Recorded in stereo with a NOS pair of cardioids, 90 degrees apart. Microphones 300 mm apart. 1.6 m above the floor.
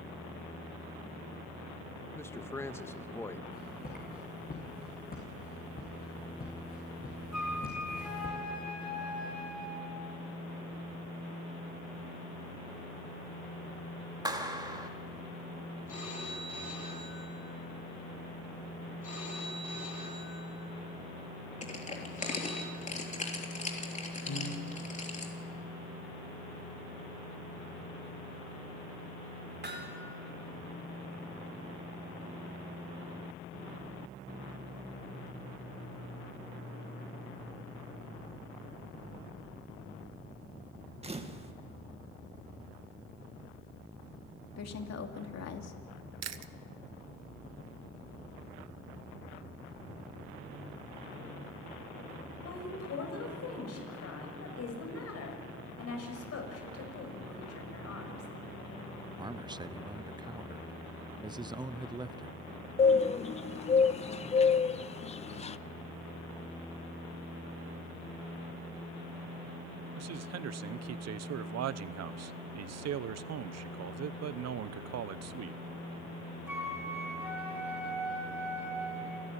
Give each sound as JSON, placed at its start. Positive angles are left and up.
{"t": 2.1, "sound": "a man speaking", "azimuth_deg": 10, "distance_m": 1.4}
{"t": 3.5, "sound": "footsteps", "azimuth_deg": 30, "distance_m": 6.0}
{"t": 7.3, "sound": "a flute", "azimuth_deg": 0, "distance_m": 6.5}
{"t": 14.2, "sound": "a clap", "azimuth_deg": -15, "distance_m": 2.5}
{"t": 15.9, "sound": "a phone ringing", "azimuth_deg": 70, "distance_m": 7.5}
{"t": 21.6, "sound": "crushing", "azimuth_deg": 25, "distance_m": 3.5}
{"t": 24.3, "sound": "a piano", "azimuth_deg": 50, "distance_m": 8.0}
{"t": 29.6, "sound": "hammering", "azimuth_deg": -35, "distance_m": 4.0}
{"t": 41.0, "sound": "a camera shutter", "azimuth_deg": -20, "distance_m": 1.9}
{"t": 44.6, "sound": "a woman speaking", "azimuth_deg": 60, "distance_m": 2.5}
{"t": 46.2, "sound": "chewing", "azimuth_deg": -55, "distance_m": 1.1}
{"t": 52.4, "sound": "a woman speaking", "azimuth_deg": 55, "distance_m": 6.5}
{"t": 59.2, "sound": "a man speaking", "azimuth_deg": -15, "distance_m": 0.6}
{"t": 62.8, "sound": "a bird", "azimuth_deg": 20, "distance_m": 0.5}
{"t": 70.0, "sound": "a man speaking", "azimuth_deg": -65, "distance_m": 0.7}
{"t": 76.5, "sound": "a flute", "azimuth_deg": -5, "distance_m": 6.0}